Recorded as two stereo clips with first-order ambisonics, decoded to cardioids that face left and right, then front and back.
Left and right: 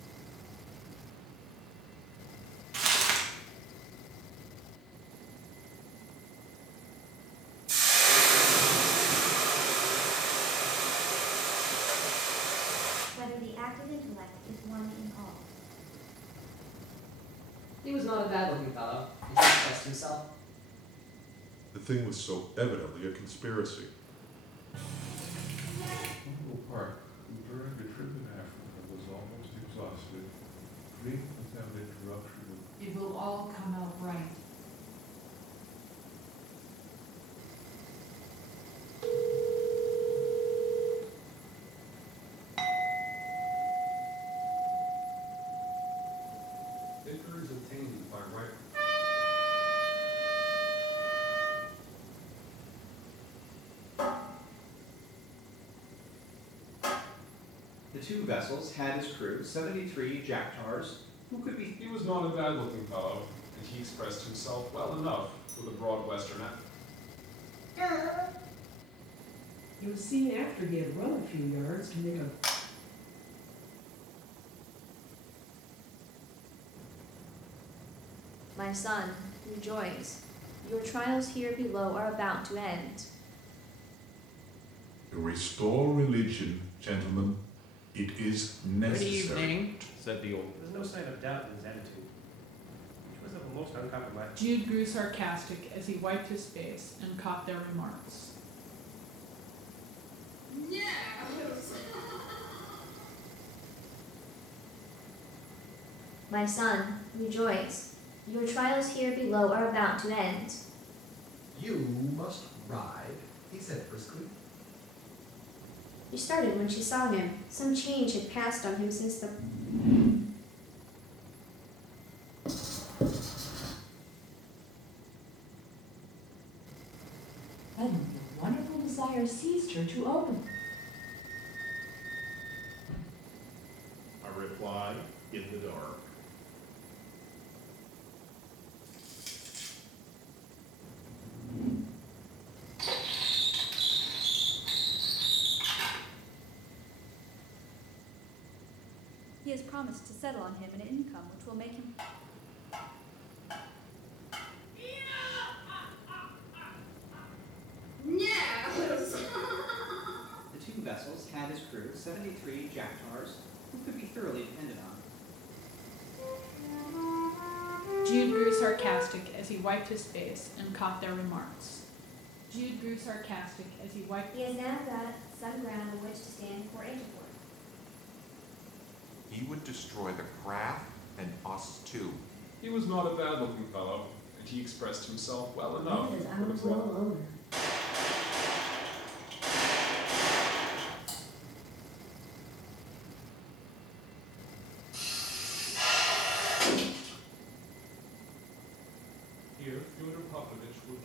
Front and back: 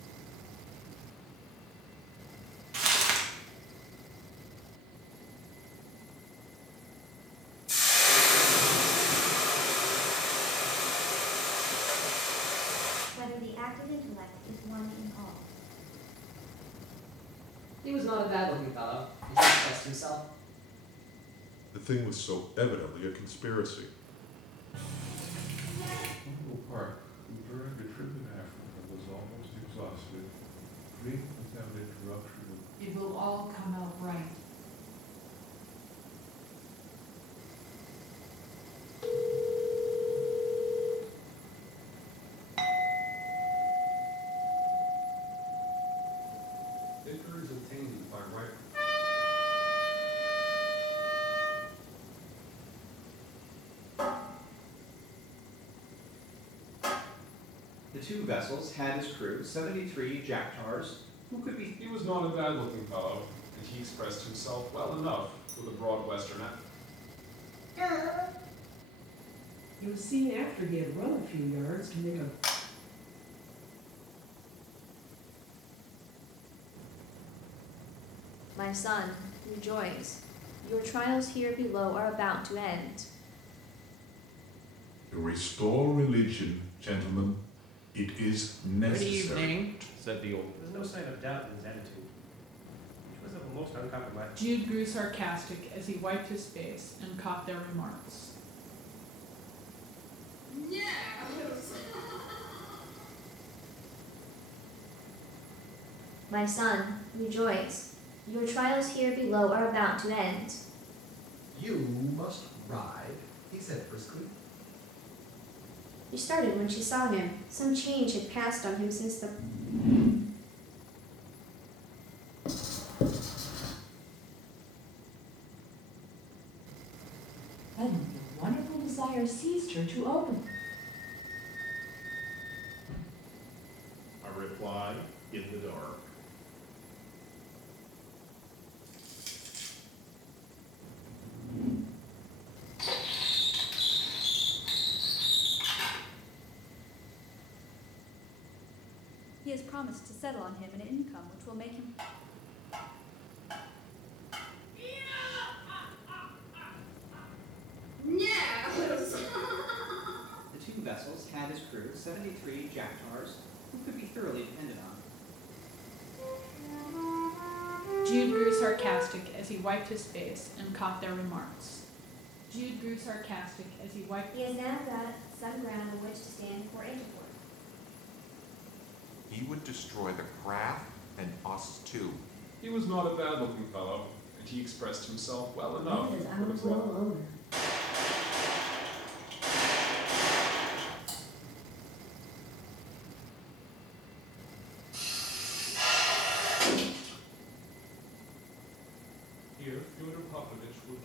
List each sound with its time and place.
2.7 s crumpling: 145° right, 0.8 m
7.7 s frying: 70° right, 1.3 m
13.2 s a woman speaking: 140° right, 1.5 m
17.8 s a man speaking: 150° left, 1.8 m
19.2 s a crack: 85° left, 1.0 m
21.7 s a man speaking: 10° right, 0.6 m
24.7 s a running tap: 145° right, 0.5 m
26.2 s a man speaking: 115° left, 1.4 m
32.8 s a woman speaking: 175° right, 2 m
39.0 s a phone ringing: 75° right, 1.1 m
42.6 s a clink: 150° right, 0.7 m
47.0 s a man speaking: 140° left, 2 m
48.7 s a trumpet: 70° right, 0.9 m
54.0 s a cupboard door: 85° left, 2.5 m
57.9 s a man speaking: 115° left, 1.5 m
61.8 s a man speaking: 140° left, 2 m
65.5 s a clink: straight behind, 1.1 m
67.8 s a child speaking: 105° left, 1.8 m
69.8 s a woman speaking: 125° left, 2.5 m
72.4 s a camera shutter: 45° left, 0.6 m
78.6 s a woman speaking: straight ahead, 0.6 m
85.1 s a man speaking: 100° right, 1.2 m
88.9 s a man speaking: 135° left, 0.6 m
90.5 s a man speaking: 110° right, 1.1 m
94.4 s a woman speaking: 120° right, 0.6 m
100.5 s laughter: 75° left, 2.5 m
106.3 s a woman speaking: 135° left, 1.1 m
111.5 s a man speaking: 130° left, 2.5 m
116.1 s a woman speaking: 135° left, 1.0 m
119.4 s a whoosh: 50° left, 1.3 m
122.5 s writing: 5° left, 0.7 m
127.8 s a woman speaking: 95° left, 2 m
130.4 s a flute: 150° right, 1.4 m
132.9 s a whoosh: 60° left, 1.3 m
134.2 s a man speaking: 110° right, 1.1 m
138.9 s crushing: straight behind, 0.9 m
141.1 s a whoosh: 130° left, 2.5 m
142.8 s cutlery clinking: 60° right, 0.9 m
149.4 s a woman speaking: 65° right, 0.5 m
152.0 s tapping: 115° left, 1.6 m
154.8 s laughter: 125° left, 2.5 m
158.0 s laughter: 165° left, 1.8 m
160.5 s a man speaking: 175° right, 1.4 m
166.2 s a flute: 95° left, 1.1 m
168.1 s a woman speaking: 105° left, 0.6 m
172.5 s a woman speaking: 135° right, 0.5 m
174.3 s a woman speaking: 170° left, 1.9 m
179.3 s a man speaking: 15° left, 0.6 m
182.6 s a man speaking: 115° left, 1.1 m
185.8 s a woman speaking: 145° right, 1.3 m
187.5 s a gunshot: 160° right, 1.6 m
191.1 s typing on a keyboard: 140° left, 2 m
194.9 s a pop: 145° left, 1.9 m
199.6 s a man speaking: 60° right, 1.0 m